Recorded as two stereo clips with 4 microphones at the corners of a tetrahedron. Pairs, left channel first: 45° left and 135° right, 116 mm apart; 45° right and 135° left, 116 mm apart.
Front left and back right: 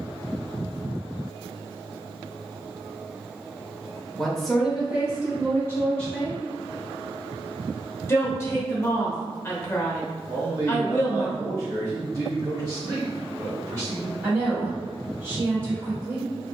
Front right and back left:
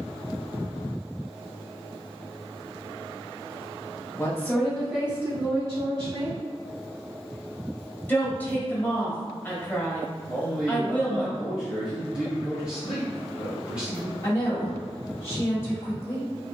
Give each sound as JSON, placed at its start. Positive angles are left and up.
{"t": 4.1, "sound": "a woman speaking", "azimuth_deg": -35, "distance_m": 1.0}
{"t": 8.1, "sound": "a woman speaking", "azimuth_deg": 10, "distance_m": 0.9}
{"t": 10.3, "sound": "a man speaking", "azimuth_deg": -150, "distance_m": 1.0}
{"t": 14.2, "sound": "a woman speaking", "azimuth_deg": -85, "distance_m": 1.7}